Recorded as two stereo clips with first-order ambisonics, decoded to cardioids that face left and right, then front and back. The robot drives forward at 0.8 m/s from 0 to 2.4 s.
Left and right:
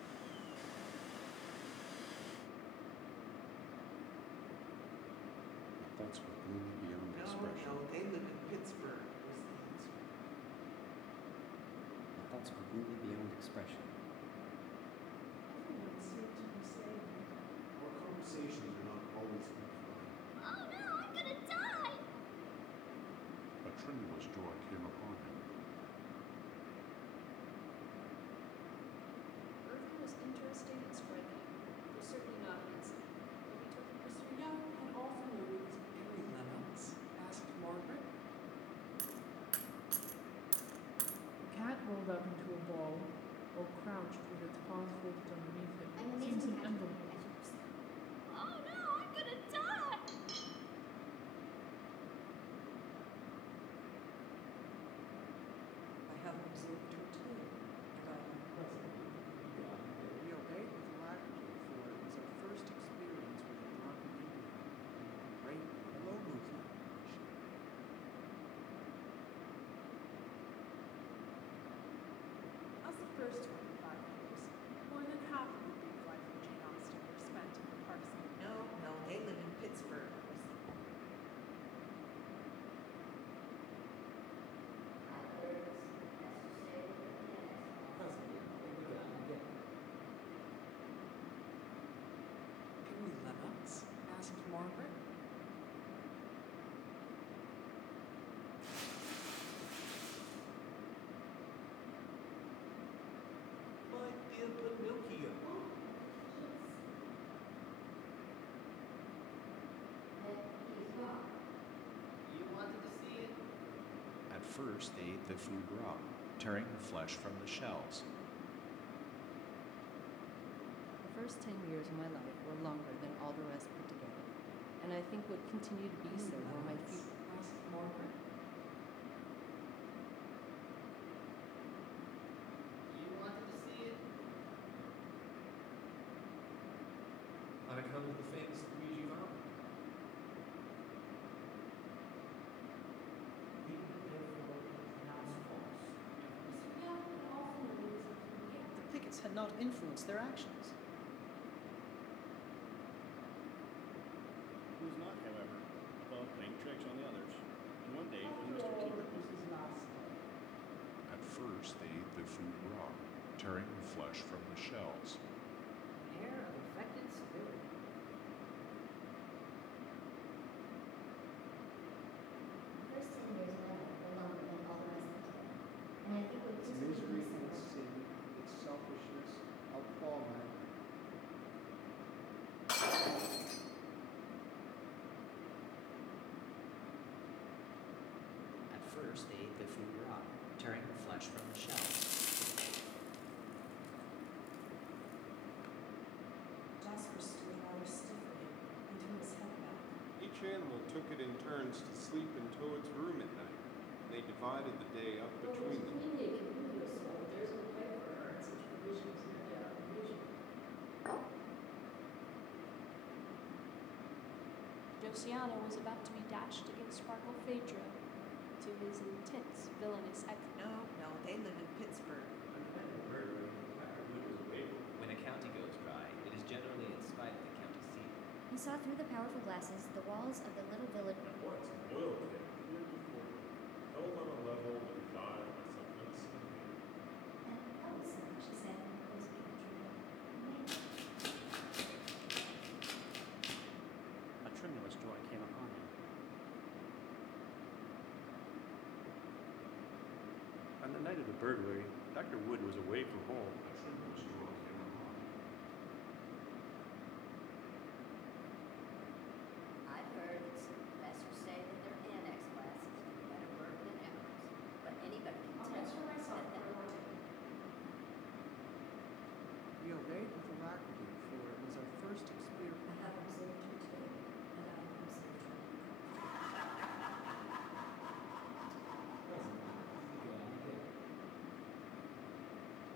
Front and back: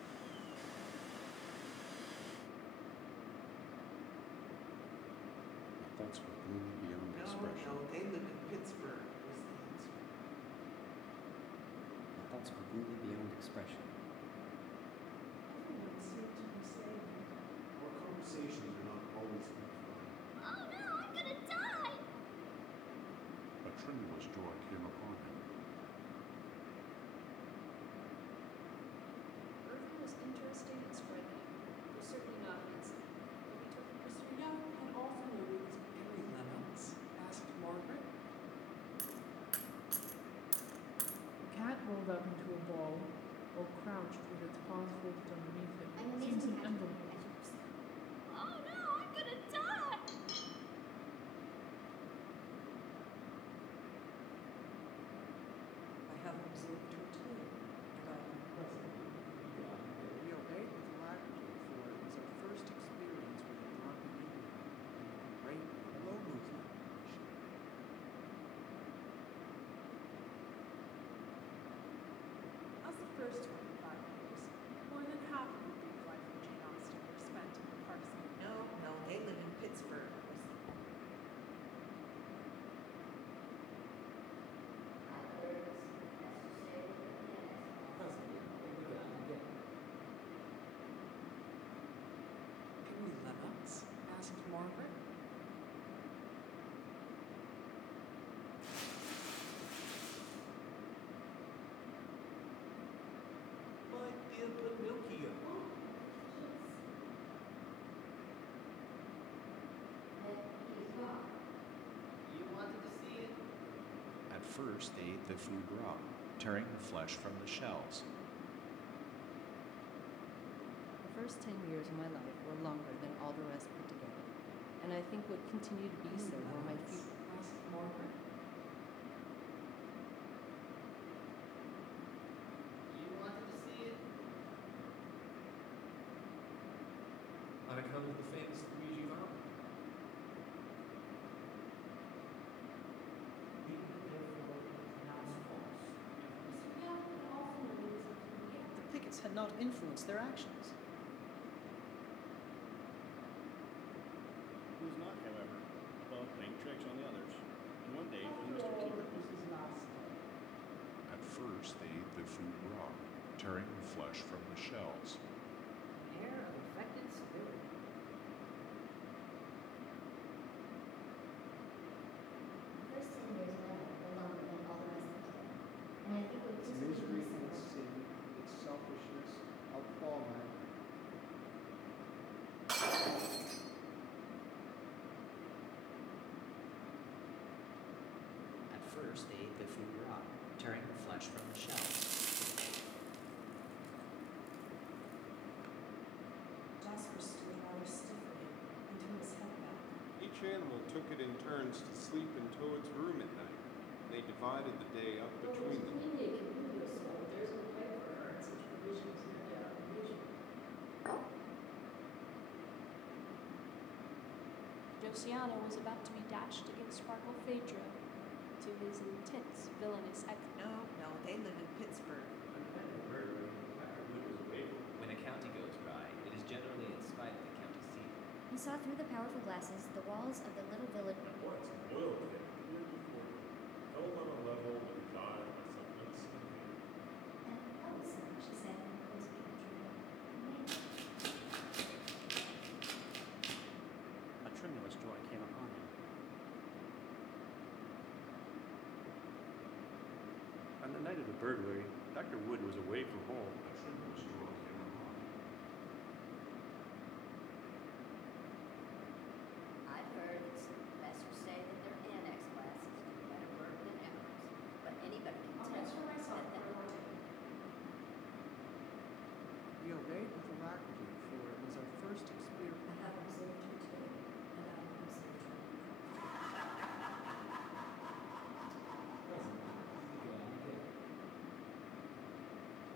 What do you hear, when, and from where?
5.8 s a man speaking: 45° right, 0.8 m
7.2 s a woman speaking: 100° right, 1.3 m
12.2 s a man speaking: 65° left, 0.8 m
15.5 s a woman speaking: 150° left, 4 m
17.8 s a man speaking: 130° right, 2 m
20.4 s a woman speaking: 85° left, 0.6 m
23.6 s a man speaking: 160° right, 0.7 m
29.6 s a woman speaking: 130° left, 1.9 m
34.0 s a woman speaking: 5° right, 2 m
36.0 s a woman speaking: 40° right, 1.2 m
39.0 s a dropped coin: 115° right, 0.9 m
41.4 s a woman speaking: 15° left, 0.7 m
46.0 s a woman speaking: 150° left, 2.0 m
48.3 s a woman speaking: 125° right, 0.6 m
50.1 s cutlery clinking: 15° right, 1.2 m
56.1 s a woman speaking: 70° right, 1.5 m
58.5 s a man speaking: 65° left, 3.5 m
60.2 s a woman speaking: 20° right, 0.9 m
65.9 s a man speaking: 125° right, 0.7 m
72.8 s a woman speaking: 120° left, 1.3 m
78.4 s a woman speaking: 170° right, 1.8 m
80.7 s knocking: 20° right, 1.0 m
85.0 s a woman speaking: 50° right, 6 m
88.0 s a man speaking: 125° right, 2.5 m
92.8 s a woman speaking: 155° left, 1.0 m
98.6 s crumpling: 25° right, 7.5 m
103.8 s a man speaking: 55° left, 1.8 m
105.4 s a woman speaking: 50° right, 6 m
110.2 s a woman speaking: 30° right, 5.5 m
112.2 s a man speaking: 85° left, 4.5 m
114.3 s a man speaking: 170° right, 0.7 m
121.0 s a woman speaking: 30° right, 0.5 m
126.0 s a woman speaking: 125° right, 1.3 m
132.9 s a man speaking: 60° right, 3 m
137.7 s a man speaking: 20° right, 2 m
143.6 s a man speaking: 30° right, 6 m
146.4 s a woman speaking: 50° right, 7 m
148.7 s a man speaking: 30° left, 0.7 m
154.8 s a man speaking: 75° right, 0.7 m
158.2 s a woman speaking: 130° right, 3.5 m
161.1 s a man speaking: 50° left, 0.6 m
166.0 s a man speaking: 160° right, 1.2 m
172.8 s a woman speaking: 65° right, 2.5 m
176.6 s a man speaking: 50° right, 0.9 m
182.7 s breaking glass: 110° left, 4.5 m
188.7 s a man speaking: 45° left, 1.4 m
191.4 s a crack: 120° left, 1.2 m
196.8 s a woman speaking: 40° left, 3.5 m
200.2 s a man speaking: 20° right, 1.0 m
205.4 s a woman speaking: 5° left, 5 m
211.1 s a clink: 35° left, 0.7 m
215.0 s a woman speaking: 30° left, 0.8 m
220.6 s a woman speaking: 20° right, 0.8 m
222.5 s a man speaking: 55° right, 5.5 m
225.0 s a man speaking: 85° left, 1.5 m
228.5 s a woman speaking: 90° right, 0.7 m
231.2 s a man speaking: 170° left, 3 m
237.4 s a woman speaking: 60° right, 5.5 m
240.7 s crumpling: 150° left, 1.8 m
244.4 s a man speaking: 85° right, 0.5 m
250.8 s a man speaking: 105° left, 0.8 m
253.6 s a man speaking: 65° right, 6 m
259.9 s a woman speaking: 5° left, 1.5 m
265.6 s a woman speaking: 5° left, 5 m
269.8 s a woman speaking: 55° right, 0.7 m
272.9 s a woman speaking: 70° right, 6.5 m
276.0 s laughter: 75° left, 1.2 m
279.3 s a man speaking: 35° right, 7 m